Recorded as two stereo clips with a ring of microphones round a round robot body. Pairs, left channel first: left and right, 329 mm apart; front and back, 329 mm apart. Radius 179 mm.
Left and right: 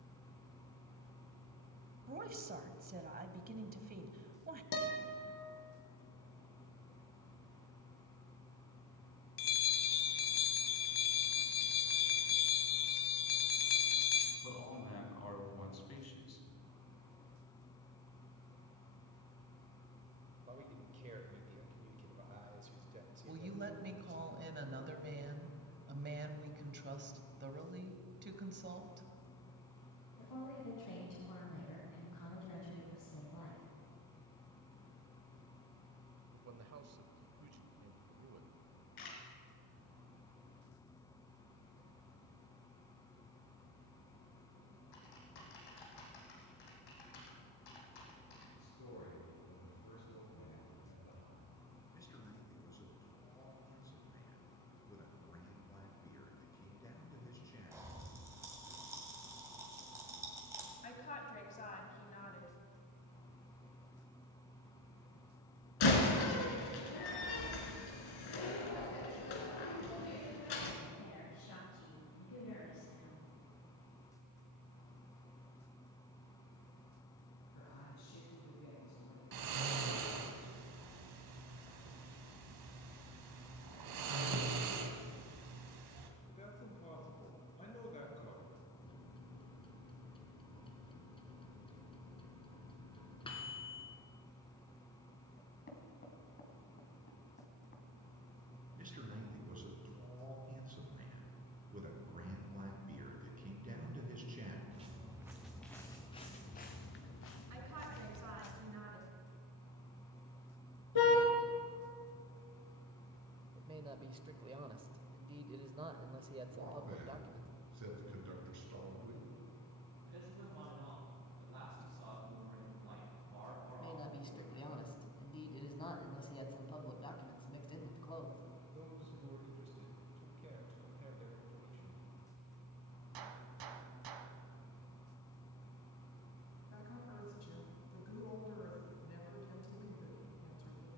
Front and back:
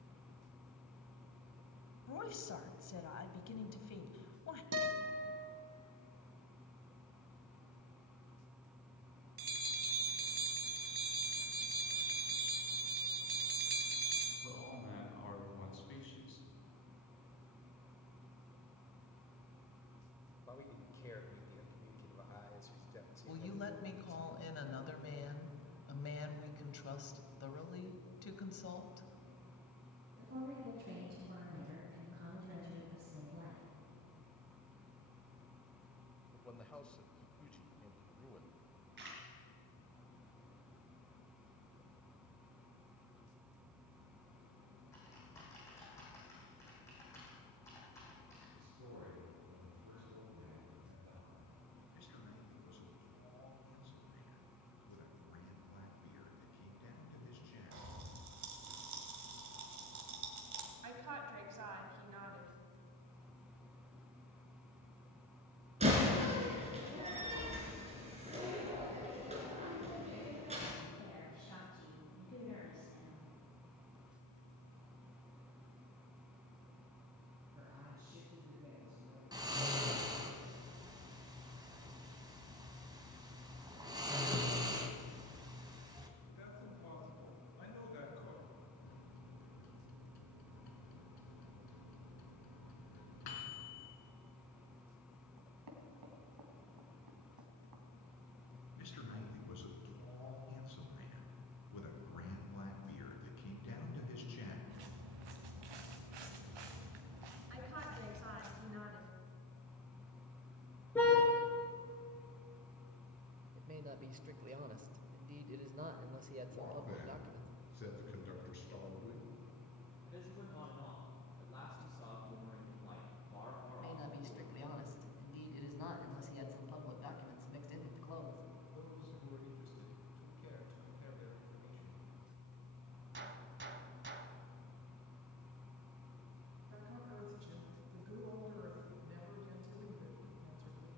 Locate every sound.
2.1 s a woman speaking: 30° right, 1.6 m
4.7 s a guitar: 130° left, 2.5 m
9.4 s a bell: 115° left, 1.3 m
14.4 s a man speaking: 55° left, 3.5 m
20.5 s a man speaking: 65° right, 1.4 m
23.3 s a woman speaking: 40° right, 1.7 m
30.2 s a woman speaking: 120° left, 3.5 m
36.3 s a man speaking: 85° right, 1.2 m
39.0 s a camera shutter: 120° left, 4.5 m
44.9 s typing on a keyboard: 85° left, 5 m
48.5 s a man speaking: 130° left, 5 m
51.9 s a man speaking: 10° left, 4.5 m
57.7 s a pop: 170° right, 2 m
60.8 s a woman speaking: 155° left, 2 m
65.8 s a door slam: 105° left, 3 m
71.0 s a woman speaking: 70° left, 6.5 m
77.5 s a man speaking: 100° left, 4 m
79.3 s snoring: 105° right, 2 m
86.3 s a man speaking: 20° left, 5.5 m
88.8 s a microwave: 15° left, 3 m
95.4 s knocking: 150° left, 2 m
98.8 s a man speaking: 25° right, 4.5 m
104.7 s footsteps: 165° right, 1.6 m; by 108.5 s 135° left, 2.5 m
107.5 s a woman speaking: 135° right, 5 m
111.0 s a car horn: 85° left, 3 m
113.5 s a man speaking: 150° right, 0.9 m
116.5 s a man speaking: 60° right, 5.5 m
120.0 s a man speaking: 80° right, 4.5 m
123.7 s a man speaking: 15° left, 2.5 m
128.7 s a man speaking: 25° right, 1.9 m
133.1 s a gunshot: 125° right, 1.0 m
136.7 s a woman speaking: 130° left, 3 m